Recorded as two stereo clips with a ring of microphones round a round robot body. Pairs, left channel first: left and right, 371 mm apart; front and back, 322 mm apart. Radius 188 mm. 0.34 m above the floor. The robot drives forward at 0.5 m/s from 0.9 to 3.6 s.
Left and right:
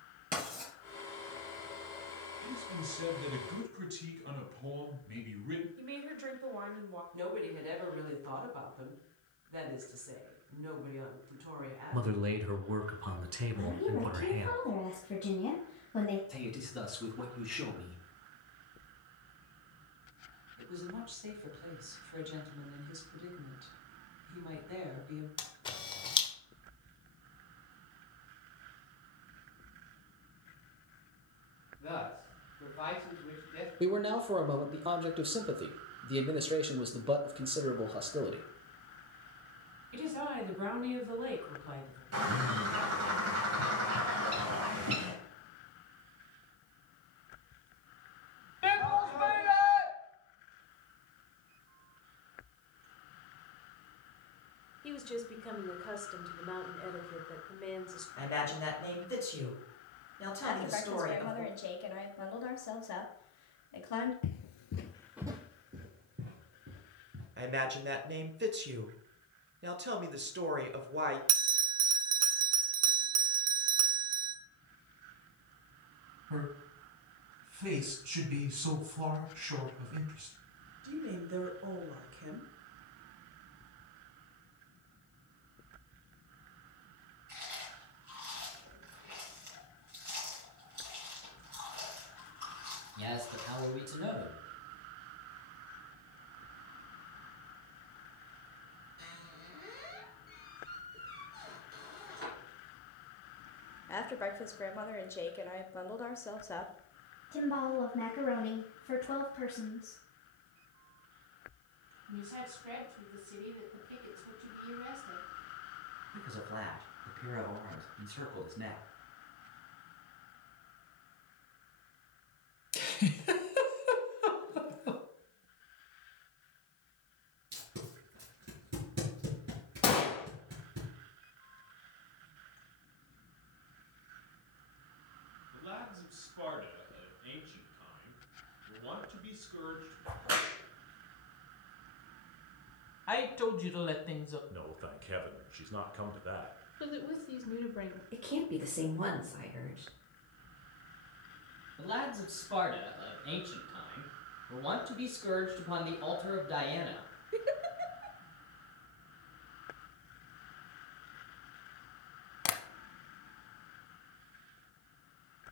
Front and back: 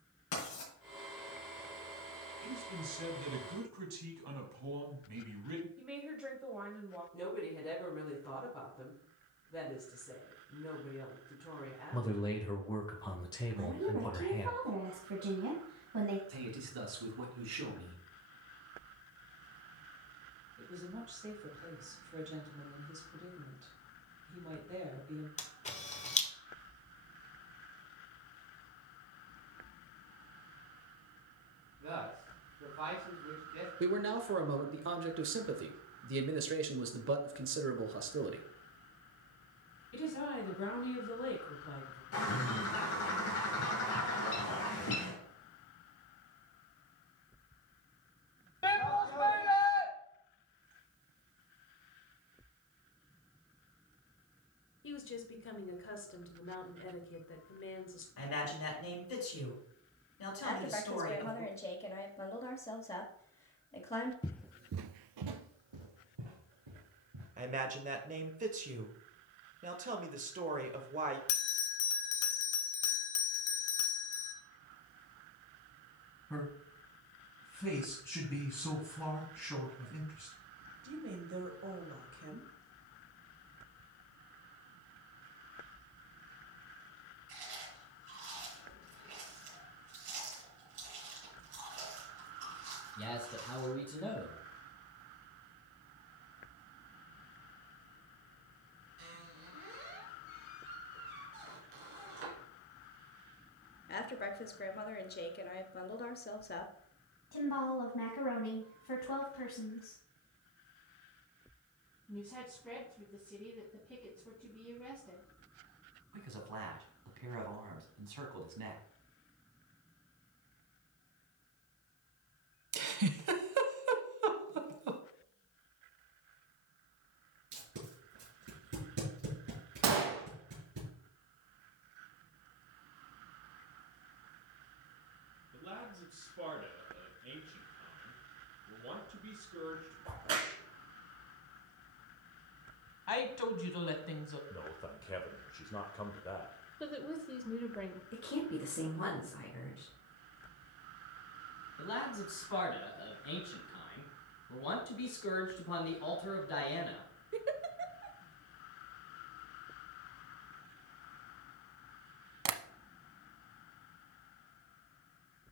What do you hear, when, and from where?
0.3 s writing: 20° right, 5.5 m
2.4 s a man speaking: 145° right, 3 m; by 5.7 s 150° right, 3.5 m
5.8 s a woman speaking: 95° right, 1.7 m
7.1 s a woman speaking: 80° right, 4 m
11.9 s a man speaking: 70° right, 1.0 m
13.6 s a woman speaking: 160° left, 2.0 m
16.3 s a man speaking: straight behind, 4.5 m
20.6 s a woman speaking: 110° right, 3 m
25.4 s a camera shutter: 30° left, 1.5 m
31.8 s a man speaking: 160° left, 2.5 m
33.8 s a man speaking: 160° right, 1.1 m
39.9 s a woman speaking: 50° right, 3 m
42.1 s a bird: 45° right, 2 m
48.6 s a shout: 75° left, 2 m
54.8 s a woman speaking: 5° left, 1.5 m
58.2 s a man speaking: 5° left, 4.5 m
60.4 s a woman speaking: 65° left, 1.7 m
64.2 s footsteps: 75° left, 0.7 m; by 67.3 s 150° right, 3 m
67.4 s a man speaking: 130° right, 1.2 m
71.3 s a bell: 50° right, 0.8 m
76.3 s a man speaking: 85° right, 4 m
80.8 s a woman speaking: 135° right, 1.6 m
87.3 s chewing: 155° right, 6 m
93.0 s a man speaking: 85° right, 2.5 m
99.0 s a squeak: 155° right, 3 m
103.9 s a woman speaking: 15° left, 1.1 m
107.3 s a woman speaking: 20° left, 2.5 m
112.1 s a woman speaking: 85° right, 2.5 m
116.1 s a man speaking: 150° right, 2.5 m
122.7 s a giggle: 155° left, 1.3 m
127.5 s tape being pulled: 140° right, 5 m
129.8 s a gunshot: 165° left, 2.5 m
135.5 s a man speaking: 125° right, 4 m
140.1 s a crack: 135° right, 2.5 m
143.1 s a woman speaking: 5° left, 2 m
144.5 s a man speaking: 70° right, 1.0 m
146.8 s a woman speaking: 80° left, 1.4 m
148.1 s a woman speaking: 30° right, 1.5 m
151.8 s a man speaking: 15° right, 4 m
157.3 s a giggle: 140° right, 0.7 m
162.4 s tapping: 140° left, 0.9 m